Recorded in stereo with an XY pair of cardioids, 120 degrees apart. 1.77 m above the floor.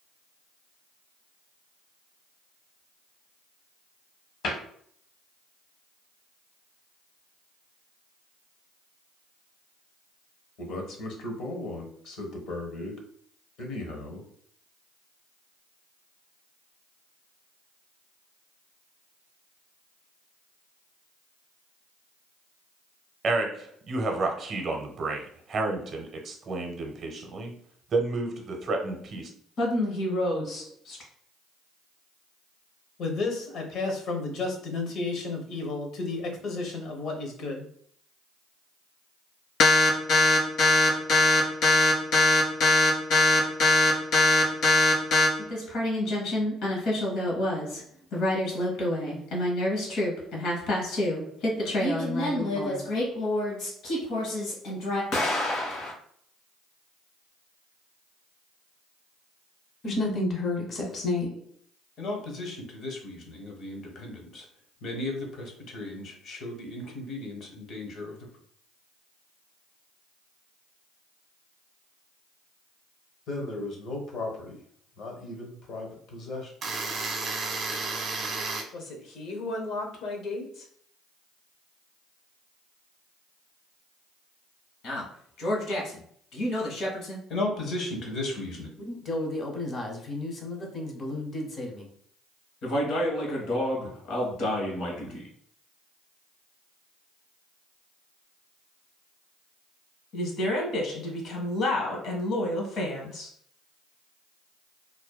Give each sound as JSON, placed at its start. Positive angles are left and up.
{"t": 4.4, "sound": "a cupboard door", "azimuth_deg": 60, "distance_m": 0.8}
{"t": 10.6, "sound": "a man speaking", "azimuth_deg": 65, "distance_m": 0.8}
{"t": 23.2, "sound": "a man speaking", "azimuth_deg": -40, "distance_m": 0.6}
{"t": 29.6, "sound": "a woman speaking", "azimuth_deg": 65, "distance_m": 1.1}
{"t": 33.0, "sound": "a man speaking", "azimuth_deg": 65, "distance_m": 0.7}
{"t": 39.6, "sound": "an alarm", "azimuth_deg": 70, "distance_m": 1.2}
{"t": 45.4, "sound": "a woman speaking", "azimuth_deg": 65, "distance_m": 1.2}
{"t": 51.8, "sound": "a woman speaking", "azimuth_deg": 70, "distance_m": 1.1}
{"t": 55.1, "sound": "an explosion", "azimuth_deg": 70, "distance_m": 1.2}
{"t": 59.8, "sound": "a woman speaking", "azimuth_deg": 40, "distance_m": 0.7}
{"t": 62.0, "sound": "a man speaking", "azimuth_deg": 55, "distance_m": 0.8}
{"t": 73.3, "sound": "a man speaking", "azimuth_deg": 65, "distance_m": 0.8}
{"t": 76.6, "sound": "a buzzer", "azimuth_deg": -45, "distance_m": 0.8}
{"t": 78.7, "sound": "a woman speaking", "azimuth_deg": 70, "distance_m": 0.7}
{"t": 84.8, "sound": "a man speaking", "azimuth_deg": 65, "distance_m": 1.1}
{"t": 87.3, "sound": "a man speaking", "azimuth_deg": 60, "distance_m": 0.8}
{"t": 88.8, "sound": "a man speaking", "azimuth_deg": 35, "distance_m": 0.7}
{"t": 92.6, "sound": "a man speaking", "azimuth_deg": 65, "distance_m": 1.2}
{"t": 100.1, "sound": "a woman speaking", "azimuth_deg": 60, "distance_m": 0.9}